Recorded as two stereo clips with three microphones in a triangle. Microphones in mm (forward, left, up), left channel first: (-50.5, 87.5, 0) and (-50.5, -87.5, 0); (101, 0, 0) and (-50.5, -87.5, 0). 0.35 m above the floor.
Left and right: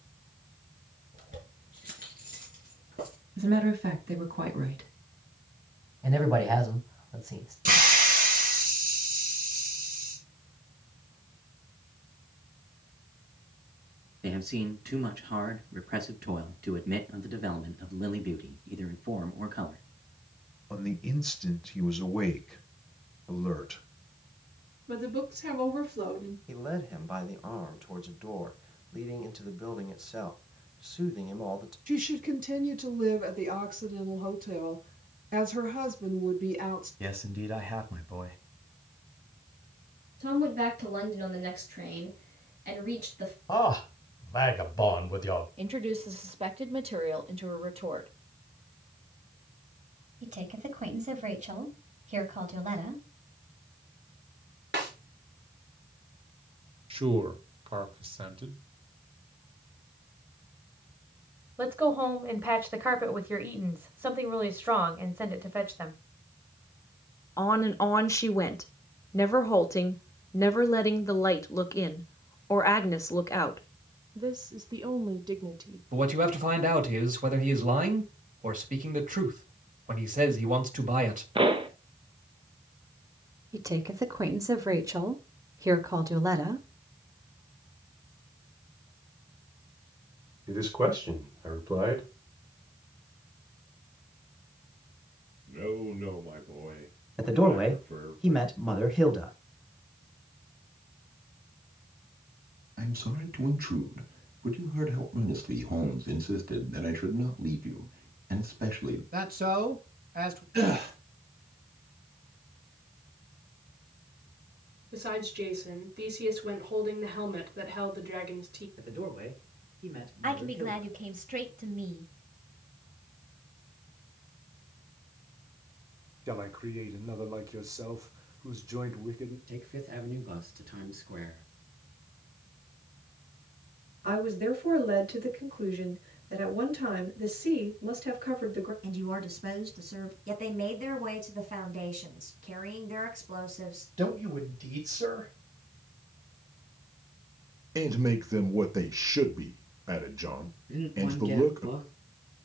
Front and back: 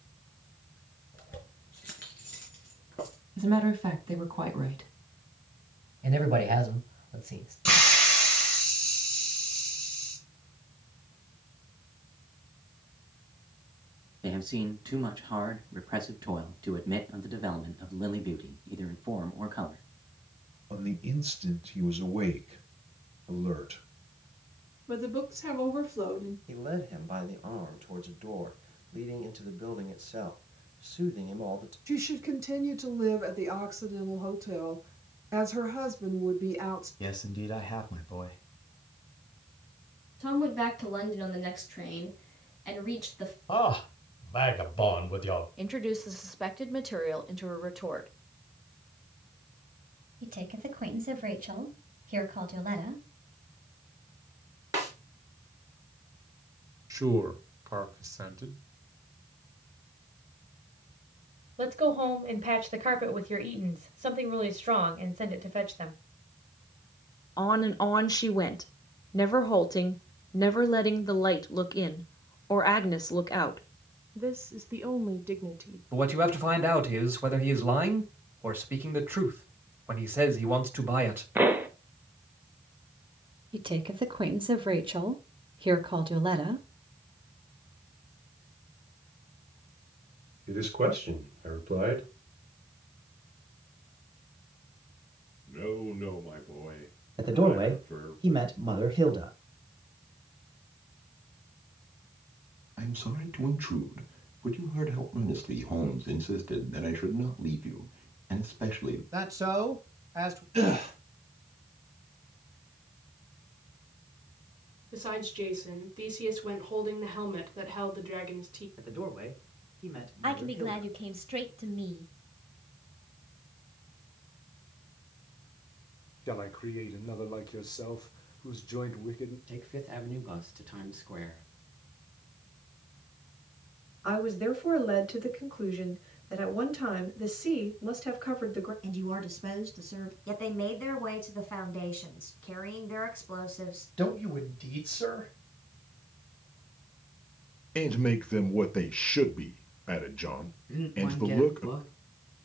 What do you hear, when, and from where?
1.1 s keys jangling: 50° right, 4 m; by 3.1 s 60° right, 6.5 m
3.4 s a woman speaking: 90° right, 4 m
6.0 s a man speaking: 160° right, 2 m
7.7 s a hiss: 55° right, 2.5 m
14.2 s a man speaking: 90° right, 2 m
20.7 s a man speaking: straight behind, 1.3 m
24.9 s a woman speaking: 75° right, 4 m
26.5 s a man speaking: 175° right, 1.3 m
31.9 s a woman speaking: 80° right, 2.5 m
37.0 s a man speaking: 20° right, 1.8 m
40.2 s a woman speaking: 60° right, 5.5 m
43.5 s a man speaking: 45° left, 1.6 m
45.6 s a woman speaking: 60° right, 1.3 m
50.2 s a woman speaking: 125° right, 2 m
54.7 s a snare drum: 80° right, 4 m
56.9 s a man speaking: 100° right, 1.2 m
61.6 s a woman speaking: 165° right, 1.7 m
67.4 s a woman speaking: 50° left, 0.8 m
74.2 s a woman speaking: 95° right, 0.9 m
75.9 s a man speaking: 75° right, 2 m
81.3 s a pop: 85° right, 0.9 m
83.5 s a woman speaking: 140° right, 1.1 m
90.5 s a man speaking: 155° right, 1.4 m
95.5 s a man speaking: 55° right, 5 m
97.2 s a man speaking: 175° right, 1.6 m
102.8 s a man speaking: 70° right, 3 m
109.1 s a man speaking: 80° right, 1.9 m
110.5 s a gasp: 100° right, 3 m
114.9 s a woman speaking: 85° right, 3.5 m
118.8 s a man speaking: 65° right, 3.5 m
120.2 s a woman speaking: 105° right, 2.0 m
126.3 s a man speaking: 30° right, 1.1 m
129.5 s a man speaking: 70° right, 2 m
134.0 s a woman speaking: 65° right, 5 m
138.8 s a woman speaking: 100° right, 3 m
140.3 s a woman speaking: 50° right, 3.5 m
144.0 s a man speaking: 55° right, 2.5 m
147.8 s a man speaking: 50° right, 0.9 m
150.7 s a man speaking: 55° right, 4 m